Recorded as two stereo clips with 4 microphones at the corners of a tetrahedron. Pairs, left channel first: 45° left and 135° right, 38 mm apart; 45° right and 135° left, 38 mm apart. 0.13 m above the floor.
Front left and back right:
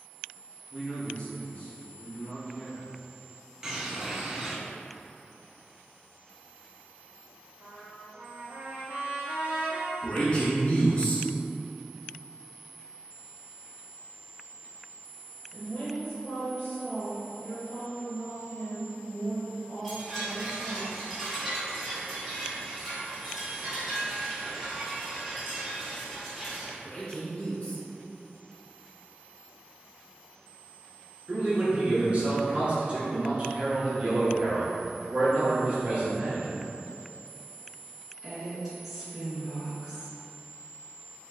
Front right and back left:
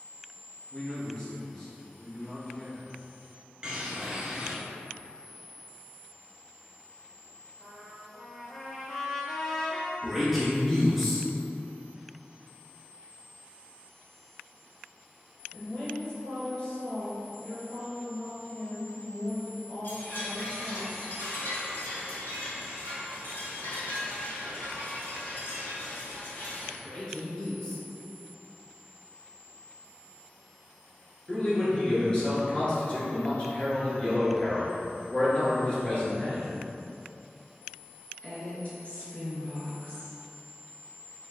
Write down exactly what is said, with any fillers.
We know these things. We do not care. Breaking news. And when his father saw that your father loved him more than all other sons, breaking news. Truly would he of himself constitute the much heralded Yellow Peril, were it not for his present management. Edit Spinbox.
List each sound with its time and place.
0.7 s a man speaking: 15° left, 1.5 m
3.6 s a bird: 165° left, 0.7 m
7.6 s a trumpet: 125° right, 0.9 m
10.0 s a man speaking: 50° left, 1.2 m
15.5 s a woman speaking: straight ahead, 1.8 m
19.8 s a chime: 40° right, 1.8 m
26.8 s a man speaking: 15° left, 1.4 m
31.3 s a man speaking: 95° right, 1.5 m
38.2 s a woman speaking: 45° right, 1.9 m